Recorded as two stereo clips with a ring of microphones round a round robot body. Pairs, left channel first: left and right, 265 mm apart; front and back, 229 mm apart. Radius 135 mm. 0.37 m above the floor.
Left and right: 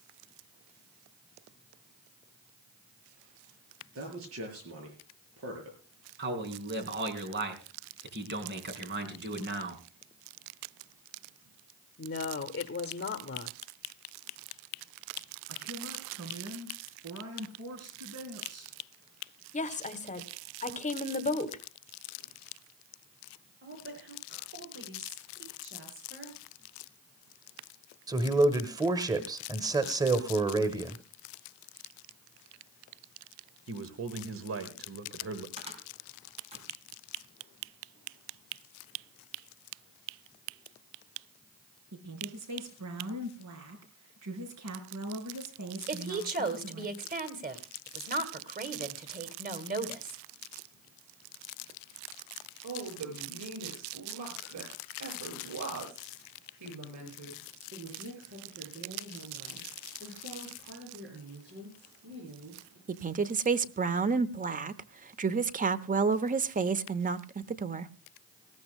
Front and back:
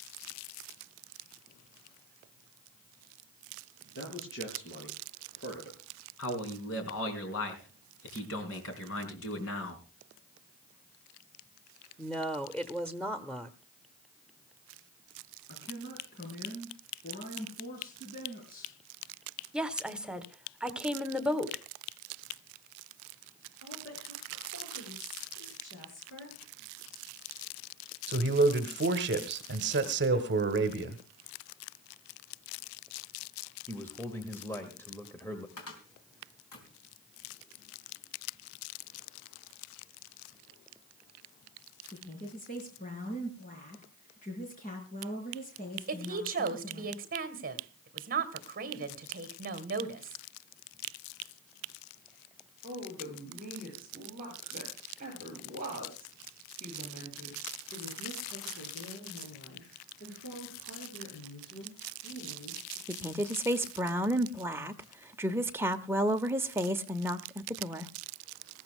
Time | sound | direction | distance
4.0 | a man speaking | 50° right | 7 m
6.2 | a man speaking | 40° right | 3.5 m
12.0 | a woman speaking | 80° left | 1.1 m
15.5 | a man speaking | 60° right | 4.5 m
19.5 | a woman speaking | 100° left | 1.5 m
23.6 | a woman speaking | 45° right | 9 m
28.1 | a man speaking | 165° right | 1.2 m
33.7 | a man speaking | 80° right | 1.5 m
35.6 | a cupboard door | 25° right | 3.5 m
41.9 | a woman speaking | 60° right | 5 m
45.9 | a woman speaking | 135° right | 2.0 m
52.6 | a woman speaking | 120° right | 9 m
57.7 | a woman speaking | 45° right | 7.5 m
62.9 | a woman speaking | 110° right | 1.0 m